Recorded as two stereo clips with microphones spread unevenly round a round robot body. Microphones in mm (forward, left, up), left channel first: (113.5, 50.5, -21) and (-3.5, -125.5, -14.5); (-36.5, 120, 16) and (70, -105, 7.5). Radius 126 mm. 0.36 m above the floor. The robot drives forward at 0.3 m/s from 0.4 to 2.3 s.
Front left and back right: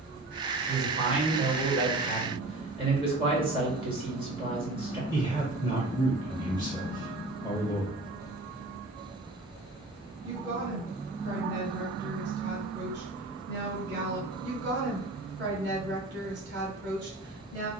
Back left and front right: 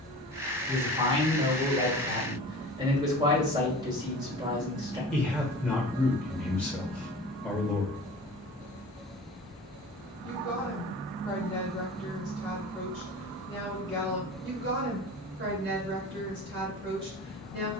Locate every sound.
0.7 s a man speaking: 95° right, 1.6 m; by 5.0 s 125° right, 1.7 m
5.1 s a man speaking: 160° right, 1.1 m
10.2 s a woman speaking: 175° right, 1.5 m
14.4 s a woman speaking: 100° right, 1.9 m